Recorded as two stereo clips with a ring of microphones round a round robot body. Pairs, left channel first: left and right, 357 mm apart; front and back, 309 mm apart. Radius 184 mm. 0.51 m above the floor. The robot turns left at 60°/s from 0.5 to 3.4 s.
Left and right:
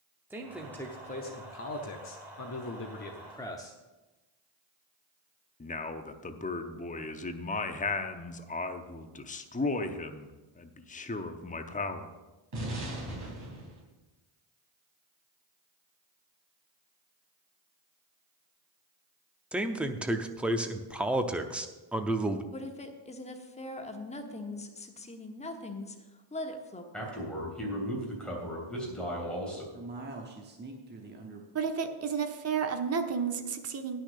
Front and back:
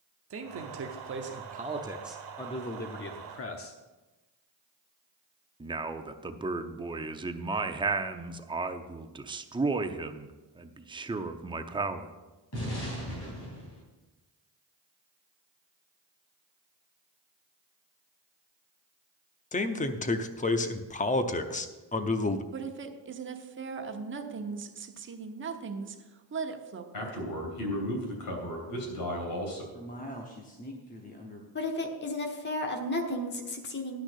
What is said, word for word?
Same thing took place in politics under the liberty of the press. Now that the bird boy is in my hands, I will destroy him and be sure of my power. Same thing takes place in politics under the... But if it is an affair of nothings succeeding nothings, let it flow. Afterward, he removed the cover of this dial also. For a mile she sneaked through the under... But if it is an affair of nothings succeeding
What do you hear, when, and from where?
0.3 s a man speaking: 170° right, 0.9 m; by 3.8 s 15° left, 0.9 m
5.6 s a man speaking: 125° left, 0.7 m
12.5 s an explosion: 50° right, 3.5 m
19.5 s a man speaking: 5° right, 0.6 m
22.5 s a woman speaking: 155° left, 1.1 m
26.9 s a man speaking: 5° left, 3 m
29.7 s a man speaking: 50° right, 1.0 m
31.6 s a woman speaking: 50° right, 1.1 m